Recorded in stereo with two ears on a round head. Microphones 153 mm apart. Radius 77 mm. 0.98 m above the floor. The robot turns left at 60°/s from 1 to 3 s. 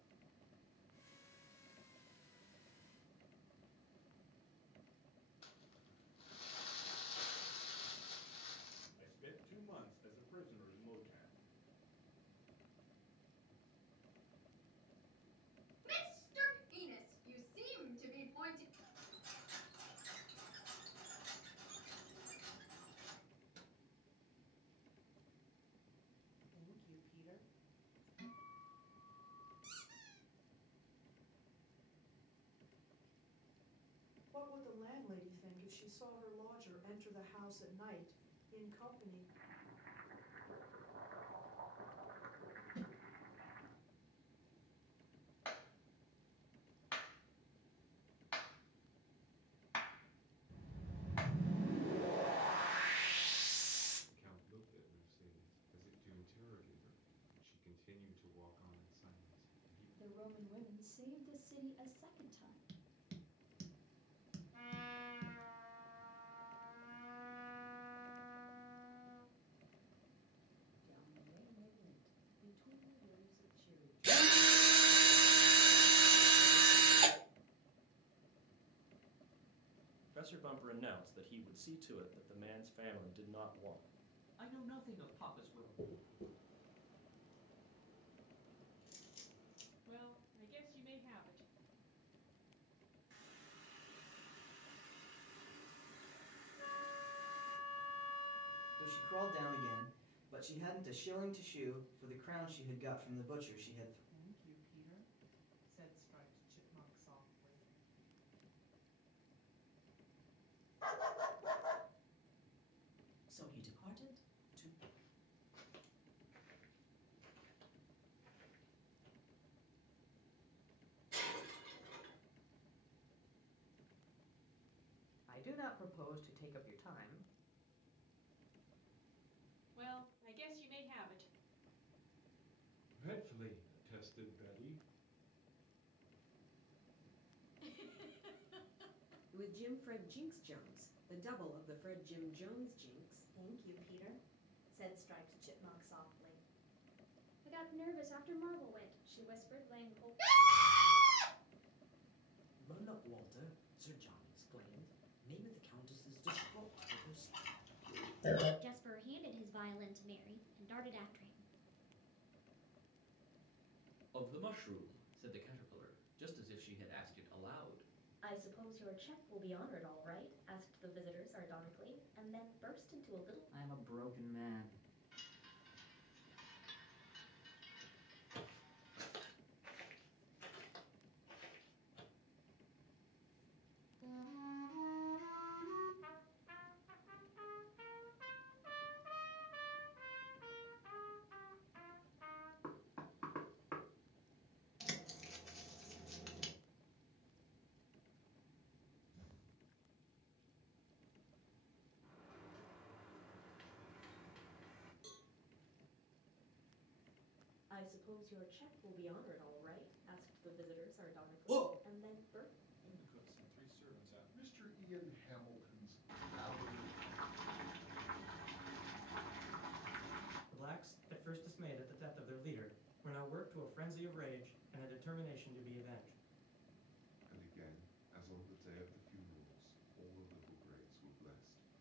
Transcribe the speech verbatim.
I spent two months as a prisoner in Motown. Mister Penis, you seem to be pointing... Thank you, Peter. What would the landlady think if she saw her lodger enter the house at night in company? Count looked at Mercedes as if to interrogate her, but she continued to walk on in silence. He... The Roman women saved the city a second time. Down the lane they went, between the rows of cherry trees. Professor Bumper announced that he would see to it that the man's family did not want him. I know nothing of Papa's will. Well, I guess you may have it. So she crawled down again, but she hadn't a shilling to shew for the crown she had got from the butcher she had... Th- Thank you, Peter, said Striped Chipmunk softly. So he departed to... I do not propose to take up your time. Well, I guess you may have it. Dreadfully, attested Betty. With Jim Fred Jinks Jones, the double of the Fred Jim Jones Jinks. Thank you, Peter, said Striped Chipmunk softly. I got nervous after Marvel went, she whispered, laying hold... Run up, Walter, Sir John exclaimed. Maybe the Countess is distraught with her st- Jesper handed his violin to Mary and darted after him. Of the mushroom, said the caterpillar, just as if she had asked it aloud. I suppose your check will be honored, all right, asked the visitor sardonically, and then burst into a little... I am a broken man. I suppose your check will be honored, all right, asked the visitor sardonically, Whoa! and then burst... Then the cook sent three servants out. Mister Ian Hamilton's cavalry. The blacks, at first dismayed at the death of their leader, were now worked to a frenzy of rage and a determination to be avenged. And again, as on the day of the funerals, all the little graves were blessed.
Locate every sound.
5.4 s crumpling: 35° left (ahead or behind), 0.5 m
9.0 s a man speaking: 40° left (ahead or behind), 1.0 m
15.8 s a shout: 55° right (ahead or behind), 1.9 m
18.7 s cutlery clinking: 55° right (ahead or behind), 1.6 m
23.3 s a microwave: 50° right (ahead or behind), 1.0 m
26.5 s a woman speaking: 30° left (ahead or behind), 0.9 m
28.2 s a guitar: 60° right (ahead or behind), 2 m
29.6 s a squeak: 25° right (ahead or behind), 0.7 m
34.3 s a woman speaking: 20° right (ahead or behind), 1.8 m
39.3 s boiling: 70° right (ahead or behind), 0.8 m
42.8 s a whoosh: 25° right (ahead or behind), 1.5 m
45.5 s a clap: 10° left (ahead or behind), 1.1 m
50.5 s a whoosh: 60° right (ahead or behind), 2.0 m
54.1 s a man speaking: 35° right (ahead or behind), 1.7 m
60.0 s a woman speaking: 25° right (ahead or behind), 1.0 m
62.7 s tapping: 70° right (ahead or behind), 0.8 m
64.5 s a trumpet: 45° right (ahead or behind), 2.0 m
70.8 s a woman speaking: 55° right (ahead or behind), 1.4 m
74.0 s a drill: 35° right (ahead or behind), 0.6 m
80.2 s a man speaking: 35° right (ahead or behind), 0.6 m
84.4 s a man speaking: centre (ahead or behind), 1.5 m
85.8 s a dropped coin: 40° left (ahead or behind), 1.2 m
89.9 s a woman speaking: 30° right (ahead or behind), 0.9 m
93.1 s a running tap: 85° right, 1.1 m
96.6 s a flute: 35° left (ahead or behind), 1.1 m
98.8 s a man speaking: 40° right (ahead or behind), 1.1 m
104.1 s a woman speaking: 35° right (ahead or behind), 1.9 m
110.8 s a dog barking: 30° left (ahead or behind), 0.7 m
113.3 s a woman speaking: centre (ahead or behind), 1.5 m
114.8 s footsteps: 35° left (ahead or behind), 1.5 m; by 119.2 s 55° right (ahead or behind), 2.0 m
121.1 s breaking glass: 60° right (ahead or behind), 1.5 m
125.3 s a man speaking: 20° left (ahead or behind), 0.8 m
129.8 s a woman speaking: 40° right (ahead or behind), 1.1 m
133.0 s a man speaking: 35° right (ahead or behind), 1.7 m
137.6 s a giggle: 30° left (ahead or behind), 0.9 m
139.3 s a woman speaking: 15° right (ahead or behind), 0.7 m
143.3 s a woman speaking: 55° right (ahead or behind), 1.6 m
147.4 s a woman speaking: 40° right (ahead or behind), 1.5 m
150.2 s a scream: 50° right (ahead or behind), 2.0 m
152.6 s a man speaking: 30° left (ahead or behind), 1.1 m
156.3 s chewing: 40° left (ahead or behind), 0.5 m
158.6 s a woman speaking: 50° right (ahead or behind), 0.7 m
164.1 s a man speaking: 60° right (ahead or behind), 0.9 m
168.2 s a woman speaking: 10° right (ahead or behind), 2 m
173.5 s a man speaking: 10° right (ahead or behind), 1.2 m
175.1 s a chime: 5° right (ahead or behind), 1.7 m
178.3 s footsteps: 35° right (ahead or behind), 1.1 m; by 182.1 s 35° left (ahead or behind), 1.7 m
184.0 s a flute: 25° right (ahead or behind), 0.7 m
186.0 s a trumpet: 10° right (ahead or behind), 1.2 m
192.6 s knocking: 10° left (ahead or behind), 1.1 m
194.8 s a bird: centre (ahead or behind), 1.0 m
199.1 s an explosion: 30° right (ahead or behind), 1.9 m
202.0 s a sliding door: 5° right (ahead or behind), 0.5 m
205.0 s a cowbell: 5° right (ahead or behind), 1.3 m
207.7 s a woman speaking: 10° right (ahead or behind), 1.2 m
211.5 s a shout: 40° right (ahead or behind), 0.8 m
212.8 s a man speaking: 35° right (ahead or behind), 1.2 m
214.3 s a man speaking: 10° right (ahead or behind), 1.9 m
216.1 s boiling: 65° right (ahead or behind), 1.0 m
220.5 s a man speaking: 60° right (ahead or behind), 2 m
227.3 s a man speaking: 65° right (ahead or behind), 1.1 m